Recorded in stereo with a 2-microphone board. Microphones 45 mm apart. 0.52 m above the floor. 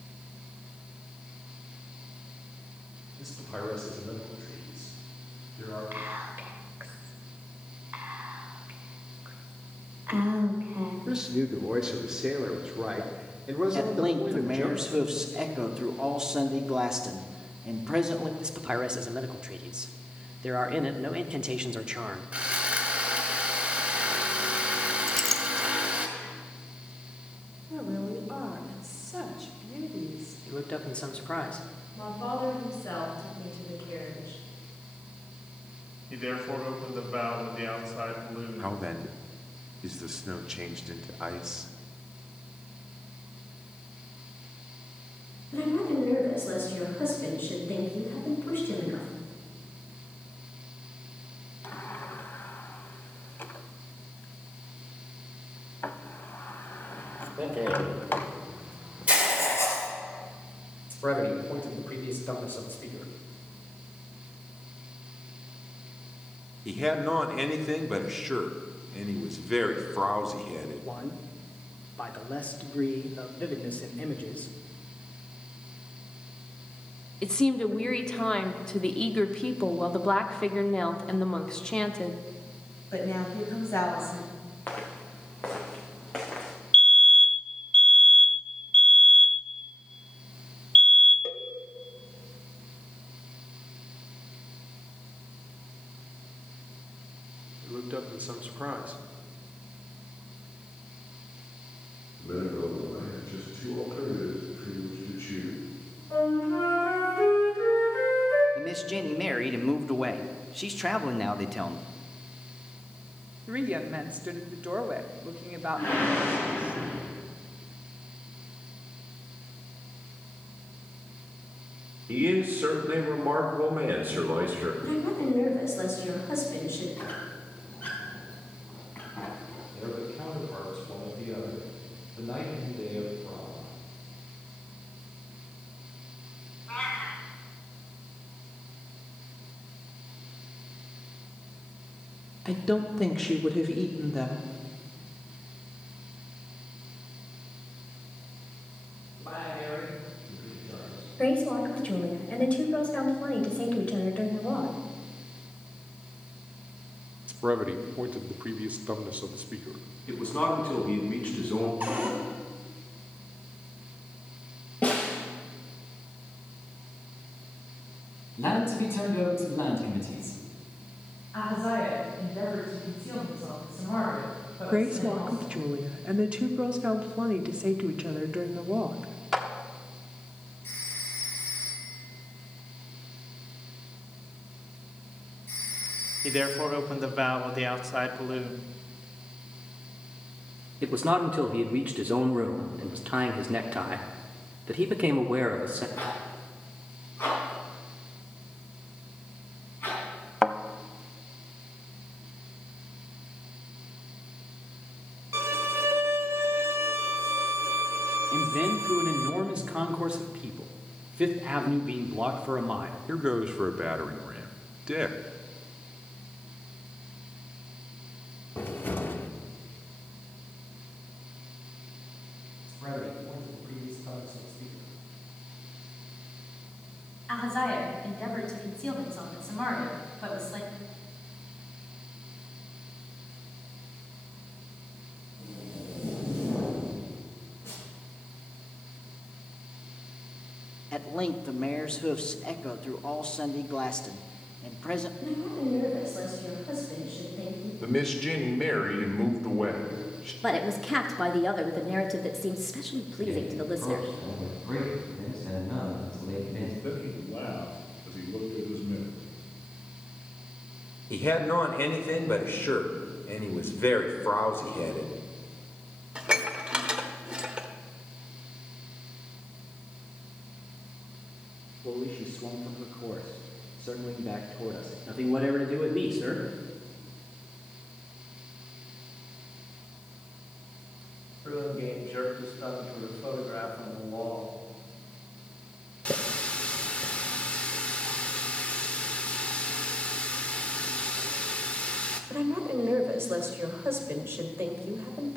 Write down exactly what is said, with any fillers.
This papyrus is a medical treatise. There are okay. Chris knew the voice of the sailor was right. It was at length the mayor's hoofs echoed through all Sunday Glaston, and presently this papyrus is a medical treatise. There are in it no incantations or charm. There really are such beauties. He looked up in some surprise. My father himself took me to the carriage. He therefore opened the valve of the outside balloon. How then is the snow changed into ice? But I'm rather nervous lest your husband should think you haven't pushed him enough. Okay. Brevity pointed the previous dumbness of the speaker. He hadn't on anything but a shirt, and he was very frowsy-headed. One, by the less degree of vividness in images. It seemed a weary time to the eager people while the black figure knelt and the monks chanted. But now here comes Allison. He looked up in some surprise. Medical, I have just two alternatives between which to choose. Miss Jenny married and moved away. She's traveling now, they tell me. Three young men stood at the doorway, looking about them. He is certainly a remarkable man, Sir Leicester. I'm rather nervous lest your husband should... They are the counterparts one of the other, the night and day of prom. I don't think she would have eaten them. Bye, Mary. Grace walked with Julia, and the two girls found plenty to say to each other during the walk. Brevity pointed the previous dumbness of the speaker. It was not until he had reached his own... Land to be turned over to the land committees. Ahaziah endeavored to conceal himself in Samaria. Grace walked with Julia, and the two girls found plenty to say to each other during the walk. He therefore opened the valve of the outside balloon. It was not until he had reached his own room and was tying his necktie that he became aware of a set. And then through an enormous concourse of people, Fifth Avenue being blocked for a mile. Here goes for a battering ram. Dick. Ahaziah endeavored to conceal himself in Samaria, but was slain. At length the mayor's hoofs echoed through all Sunday Glaston, and presently... I'm rather nervous lest your husband should think... The Miss Jenny married and moved away. But it was capped by the other with a narrative that seemed especially pleasing to the listener. Then he laughed as he looked at his men. He hadn't on anything but a shirt, and he was very frowsy-headed. Slowly she swung from her course, circling back toward us. Nothing whatever to do with me, sir. Burlingame jerked his thumb toward a photograph on the wall. But I'm rather nervous lest your husband should think you haven't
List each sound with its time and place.
3.2 s a man speaking: centre (ahead or behind), 2.0 m; by 5.8 s 70° left (ahead or behind), 3 m
5.9 s whispering: 50° right (ahead or behind), 2.5 m
11.1 s a man speaking: 15° right (ahead or behind), 1.0 m
13.7 s a man speaking: 15° right (ahead or behind), 0.8 m
18.4 s a man speaking: 20° right (ahead or behind), 0.7 m
22.3 s sawing: 30° right (ahead or behind), 2 m
25.1 s a clink: 5° left (ahead or behind), 0.8 m
27.7 s a woman speaking: 5° right (ahead or behind), 1.6 m
30.4 s a man speaking: 25° left (ahead or behind), 1.0 m
31.9 s a woman speaking: 80° left, 5.5 m
36.1 s a man speaking: 10° right (ahead or behind), 2.5 m
38.6 s a man speaking: 15° right (ahead or behind), 0.6 m
45.5 s a woman speaking: 50° left (ahead or behind), 5.5 m
51.6 s a sliding door: 55° left (ahead or behind), 0.7 m
57.4 s a rattle: 30° right (ahead or behind), 2 m
59.1 s writing: 80° left, 3.5 m
60.9 s a man speaking: 50° left (ahead or behind), 2 m
66.7 s a man speaking: 5° right (ahead or behind), 0.9 m
70.8 s a man speaking: 35° left (ahead or behind), 1.0 m
77.2 s a woman speaking: 15° left (ahead or behind), 0.7 m
82.9 s a woman speaking: 75° left (ahead or behind), 3 m
84.7 s footsteps: 40° left (ahead or behind), 3 m; by 86.6 s 10° left (ahead or behind), 2.5 m
86.7 s a fire alarm: 15° left (ahead or behind), 2.5 m
91.2 s a cowbell: 15° left (ahead or behind), 0.6 m
97.6 s a man speaking: 35° right (ahead or behind), 1.1 m
102.2 s a man speaking: 80° left, 4 m
106.1 s a flute: 80° left, 5 m
108.5 s a man speaking: centre (ahead or behind), 0.7 m
113.5 s a woman speaking: 30° right (ahead or behind), 0.7 m
115.8 s a whoosh: 60° left (ahead or behind), 4 m
122.1 s a man speaking: 50° right (ahead or behind), 1.3 m
124.8 s a woman speaking: 75° left (ahead or behind), 4 m
127.0 s a squeak: 35° left (ahead or behind), 3 m
129.7 s a man speaking: 25° left (ahead or behind), 3 m
136.7 s a cat meowing: 30° left (ahead or behind), 2.5 m
142.4 s a woman speaking: 5° left (ahead or behind), 0.8 m
149.2 s a man speaking: 75° left (ahead or behind), 3.5 m
151.2 s a woman speaking: 30° left (ahead or behind), 2.5 m
157.3 s a man speaking: 35° right (ahead or behind), 0.8 m
160.1 s a man speaking: 30° left (ahead or behind), 4 m
161.8 s a cupboard door: 35° right (ahead or behind), 3 m
164.8 s a snare drum: 35° left (ahead or behind), 4 m
168.4 s a man speaking: 70° left (ahead or behind), 3.5 m
171.3 s a woman speaking: 65° left (ahead or behind), 3.5 m
174.7 s a woman speaking: 25° right (ahead or behind), 0.7 m
179.3 s a clap: centre (ahead or behind), 0.9 m
180.6 s a phone ringing: 60° left (ahead or behind), 6.5 m
186.2 s a man speaking: 5° right (ahead or behind), 0.7 m
190.8 s a man speaking: 35° right (ahead or behind), 0.8 m
196.0 s a zipper: 55° left (ahead or behind), 4.5 m
200.4 s a thud: 10° left (ahead or behind), 0.5 m
205.3 s a violin: 80° right, 0.7 m
208.3 s a man speaking: 25° right (ahead or behind), 0.7 m
213.1 s a man speaking: 20° right (ahead or behind), 0.7 m
218.6 s a cupboard door: 50° left (ahead or behind), 0.6 m
222.7 s a man speaking: 30° left (ahead or behind), 5 m
227.3 s a woman speaking: 20° left (ahead or behind), 4.5 m
235.4 s tape being pulled: 70° left (ahead or behind), 6 m
240.9 s a man speaking: 20° left (ahead or behind), 0.7 m
245.2 s a woman speaking: 65° left (ahead or behind), 2.5 m
247.8 s a man speaking: 5° left (ahead or behind), 2.0 m
250.4 s a woman speaking: centre (ahead or behind), 0.7 m
253.2 s a man speaking: 15° left (ahead or behind), 4 m
256.8 s a man speaking: 65° left (ahead or behind), 2 m
261.1 s a man speaking: 60° left (ahead or behind), 1.4 m
266.1 s dishes clattering: 20° right (ahead or behind), 0.9 m
271.8 s a man speaking: 40° left (ahead or behind), 1.0 m
275.1 s a man speaking: centre (ahead or behind), 1.4 m
281.4 s a man speaking: 70° left (ahead or behind), 3 m
286.1 s a running tap: 30° left (ahead or behind), 0.8 m
292.3 s a woman speaking: 70° right (ahead or behind), 1.6 m